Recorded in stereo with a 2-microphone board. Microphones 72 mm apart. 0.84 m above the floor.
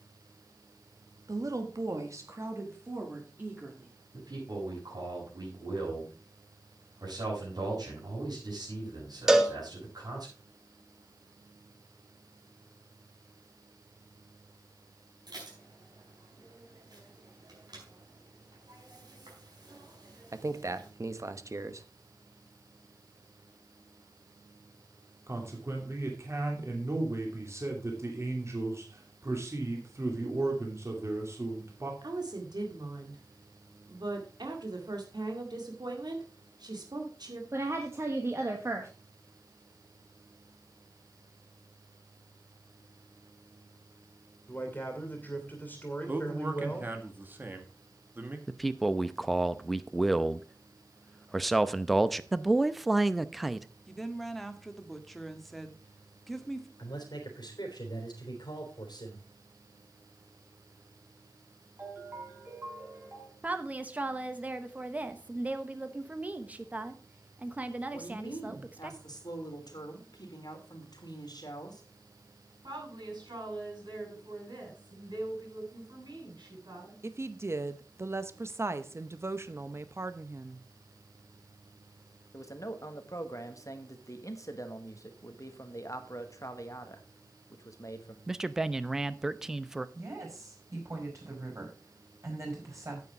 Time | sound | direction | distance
1.3 | a woman speaking | 55° right (ahead or behind) | 1.6 m
4.1 | a man speaking | 70° right (ahead or behind) | 6.5 m
9.3 | a cowbell | 10° right (ahead or behind) | 1.2 m
15.3 | dishes clattering | 70° right (ahead or behind) | 5 m
20.3 | a man speaking | 45° right (ahead or behind) | 0.9 m
25.3 | a man speaking | 45° right (ahead or behind) | 3 m
32.0 | a woman speaking | 80° right | 1.8 m
37.5 | a woman speaking | 40° right (ahead or behind) | 1.3 m
44.5 | a man speaking | 25° left (ahead or behind) | 2 m
46.1 | a man speaking | 25° right (ahead or behind) | 1.8 m
48.5 | a man speaking | centre (ahead or behind) | 0.6 m
52.3 | a man speaking | centre (ahead or behind) | 0.6 m
53.9 | a woman speaking | centre (ahead or behind) | 1.4 m
56.8 | a man speaking | 75° left (ahead or behind) | 3 m
61.8 | a ringtone | 30° right (ahead or behind) | 6 m
63.4 | a woman speaking | 20° right (ahead or behind) | 1.1 m
67.9 | a woman speaking | 70° left (ahead or behind) | 3.5 m
72.6 | a woman speaking | 85° right | 7.5 m
77.0 | a woman speaking | 40° right (ahead or behind) | 0.8 m
82.3 | a man speaking | 45° left (ahead or behind) | 1.4 m
88.3 | a man speaking | 5° right (ahead or behind) | 0.6 m
90.0 | a woman speaking | 50° right (ahead or behind) | 5 m